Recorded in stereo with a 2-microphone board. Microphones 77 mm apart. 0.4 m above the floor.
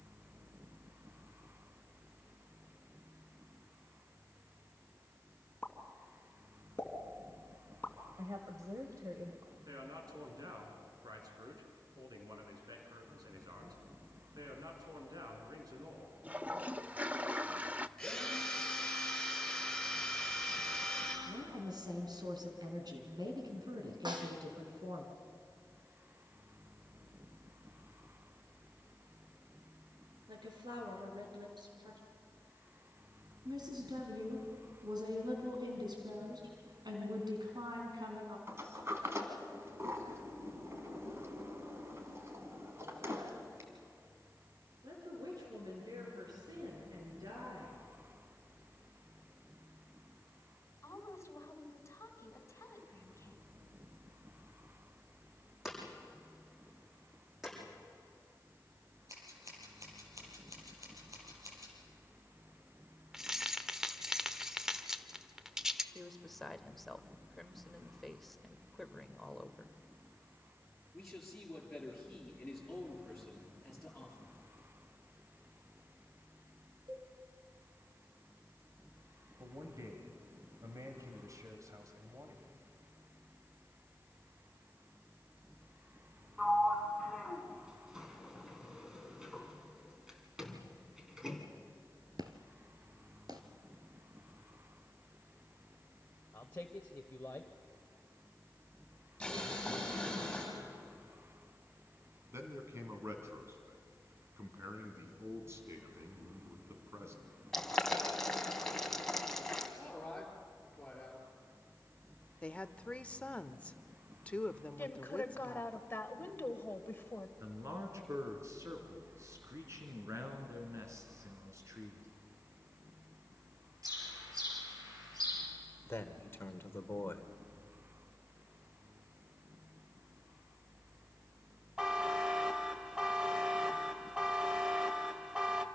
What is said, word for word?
I have observed her in the... They are not torn down, cried Scrooge, holding one of his bed curtains in his arms. They are not torn down, rings and all. One and the same source of energy may be converted into a different form. Like a flower where red lips part. Missus W was a little indisposed and would decline coming up. Let the witch woman bear her sin and die. Almost while we were talking, a telegram came. He was beside himself, crimson in the face and quivering all over. We shall see what better he, in his own person, has to offer. But one day, a man came to the sheriff's house and wanted him. I'll take it if you like. Then there came a retrospect, comparing the old state of England with the present. All right, replied Adam. They had three sons, two of them with the could have got out of that window hole before. And large birds circled, screeching round their nests in those trees. Then he turned to the boy.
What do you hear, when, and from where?
5.6 s a pop: 25° left (ahead or behind), 2.5 m
8.2 s a woman speaking: 50° right (ahead or behind), 1.7 m
9.7 s a man speaking: 60° right (ahead or behind), 5 m
16.2 s a toilet flushing: 20° right (ahead or behind), 0.5 m
18.0 s a drill: 5° left (ahead or behind), 7 m
21.2 s a woman speaking: 65° right (ahead or behind), 4 m
24.1 s a snare drum: 85° right, 3.5 m
30.3 s a woman speaking: 80° right, 6 m
33.5 s a woman speaking: 70° right (ahead or behind), 4 m
38.5 s a sliding door: 35° right (ahead or behind), 2.5 m
44.8 s a woman speaking: 60° right (ahead or behind), 6.5 m
50.8 s a woman speaking: 40° left (ahead or behind), 2.5 m
55.6 s hammering: 5° right (ahead or behind), 7.5 m
59.1 s scissors: 45° right (ahead or behind), 6 m
63.1 s keys jangling: 10° right (ahead or behind), 0.9 m
66.0 s a woman speaking: centre (ahead or behind), 1.2 m
70.9 s a man speaking: 5° left (ahead or behind), 7 m
76.9 s a cowbell: 75° right (ahead or behind), 5.5 m
79.4 s a man speaking: 50° right (ahead or behind), 2.5 m
86.4 s a sliding door: 10° right (ahead or behind), 3 m
92.2 s an explosion: 65° right (ahead or behind), 1.5 m
96.3 s a man speaking: 30° left (ahead or behind), 1.3 m
99.2 s boiling: 10° left (ahead or behind), 9 m
102.3 s a man speaking: 40° right (ahead or behind), 3.5 m
107.5 s boiling: 5° left (ahead or behind), 2 m
109.8 s a man speaking: 5° left (ahead or behind), 6.5 m
112.4 s a woman speaking: 15° left (ahead or behind), 0.8 m
114.8 s a woman speaking: 30° left (ahead or behind), 1.7 m
117.4 s a man speaking: 40° right (ahead or behind), 3.5 m
123.8 s a bird: 55° right (ahead or behind), 7 m
125.9 s a man speaking: 35° left (ahead or behind), 1.4 m
131.8 s a buzzer: 10° right (ahead or behind), 1.3 m